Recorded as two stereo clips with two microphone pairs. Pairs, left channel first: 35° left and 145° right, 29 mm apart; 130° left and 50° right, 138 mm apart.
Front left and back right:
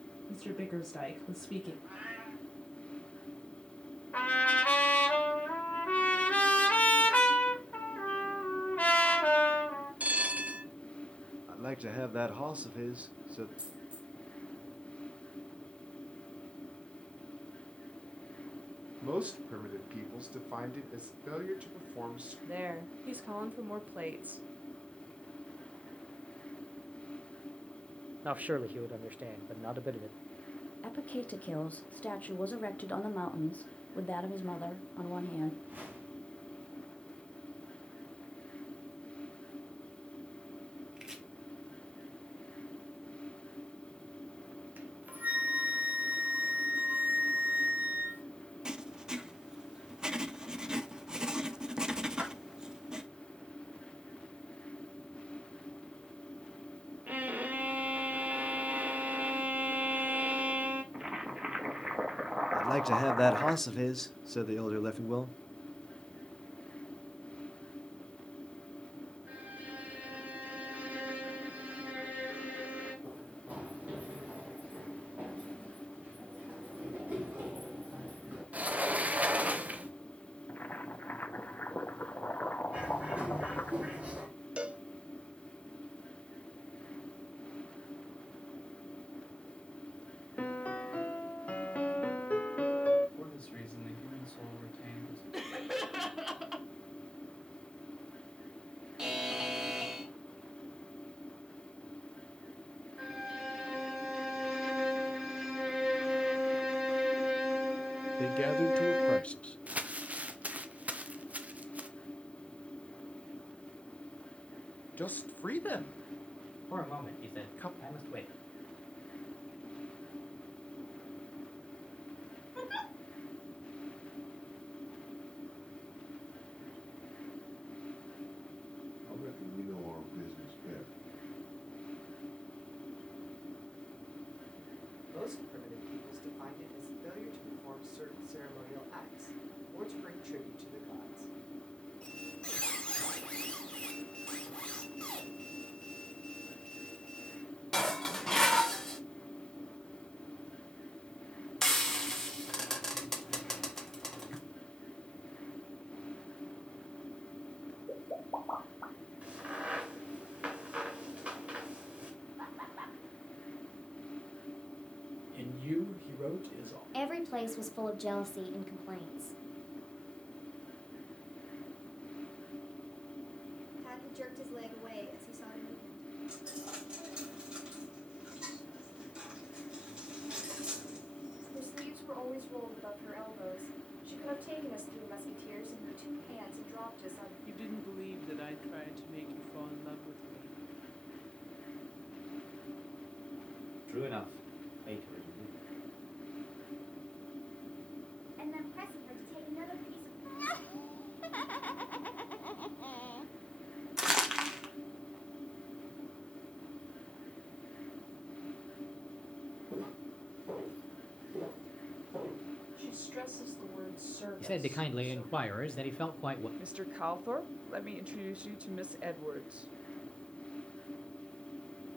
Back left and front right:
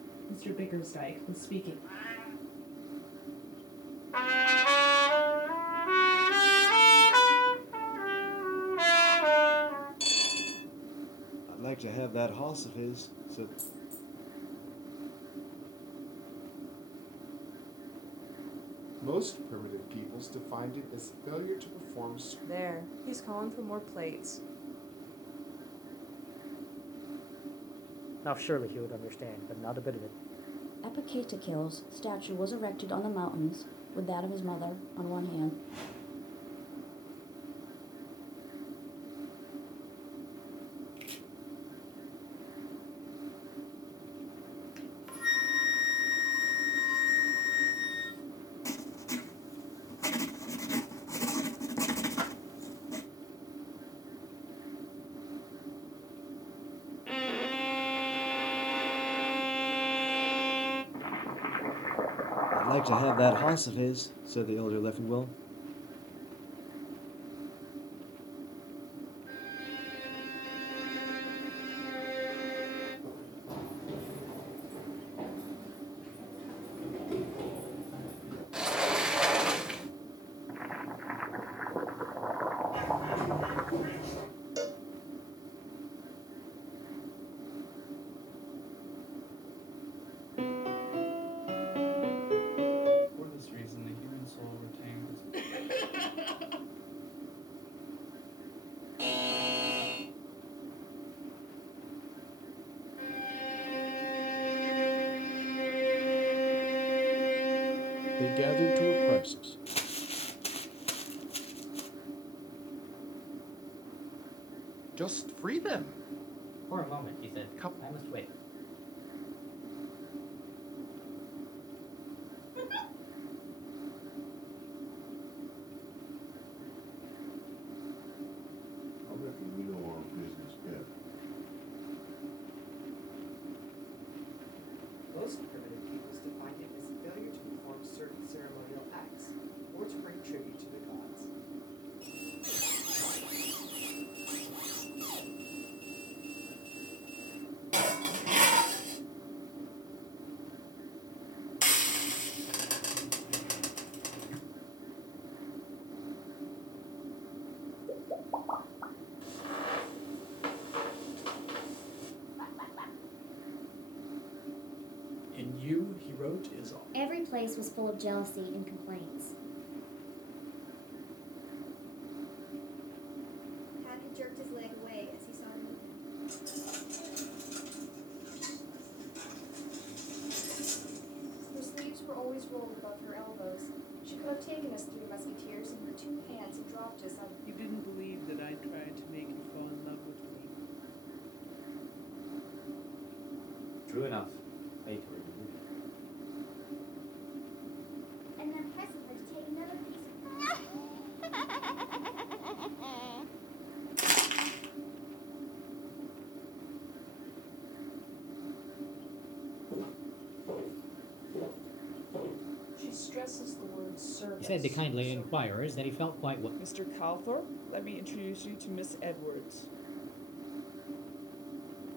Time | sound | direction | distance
0.3 | a woman speaking | 125° left | 1.6 m
1.8 | a cat meowing | 155° right | 2 m
4.1 | a trumpet | 60° left | 2 m
10.0 | a bell | straight behind | 0.5 m
11.5 | a man speaking | 170° left | 0.7 m
13.6 | a dropped coin | 170° left | 1.7 m
19.0 | a man speaking | 100° right | 1.6 m
22.4 | a woman speaking | 120° right | 1.0 m
28.2 | a man speaking | 160° right | 0.5 m
30.8 | a woman speaking | 70° left | 0.9 m
35.6 | a whoosh | 135° right | 5 m
41.0 | chopping | 85° right | 1.4 m
44.8 | a flute | 135° right | 1.2 m
48.6 | writing | straight behind | 0.6 m
52.2 | a clap | 115° right | 2.5 m
57.1 | a violin | 145° right | 0.7 m
60.9 | boiling | 175° left | 1.1 m
62.5 | a man speaking | 115° left | 0.5 m
69.3 | a violin | 160° right | 3 m
73.0 | running footsteps | 170° right | 3.5 m
78.5 | a sliding door | 130° right | 0.8 m
80.5 | boiling | 35° left | 0.8 m
82.7 | a bird | 175° left | 2.5 m
84.6 | a cowbell | 110° right | 0.5 m
90.4 | a piano | 10° right | 0.6 m
93.2 | a man speaking | 90° left | 2.5 m
95.3 | laughter | 135° left | 1.1 m
99.0 | a buzzer | 105° right | 1.3 m
103.0 | a violin | 145° left | 1.6 m
108.2 | a man speaking | 85° left | 0.5 m
109.7 | crumpling | straight behind | 0.8 m
115.0 | a man speaking | 30° left | 0.7 m
116.7 | a man speaking | 75° left | 1.7 m
122.5 | a giggle | 45° right | 3 m
129.0 | a man speaking | 130° right | 2.5 m
135.1 | a man speaking | 145° left | 3 m
142.0 | a squeak | 15° right | 1.9 m
147.7 | dishes clattering | 45° right | 1.1 m
151.6 | frying | 110° left | 1.7 m
157.9 | a pop | 55° left | 2 m
159.2 | a crack | straight behind | 2.5 m
162.4 | laughter | 170° right | 0.9 m
165.3 | a man speaking | 140° right | 3 m
166.9 | a woman speaking | 50° right | 1.6 m
173.8 | a woman speaking | 65° right | 2.5 m
176.3 | a dropped coin | 160° left | 3 m
181.5 | a woman speaking | 175° right | 4.5 m
187.4 | a woman speaking | 130° left | 0.9 m
193.9 | a man speaking | 160° right | 2.5 m
198.4 | a woman speaking | 170° right | 3.5 m
200.2 | laughter | 50° left | 0.7 m
204.0 | crumpling | 75° right | 1.5 m
209.7 | footsteps | 175° left | 4 m
212.8 | a woman speaking | 155° right | 4.5 m
214.4 | a man speaking | 90° left | 0.6 m
216.6 | a woman speaking | 170° left | 0.6 m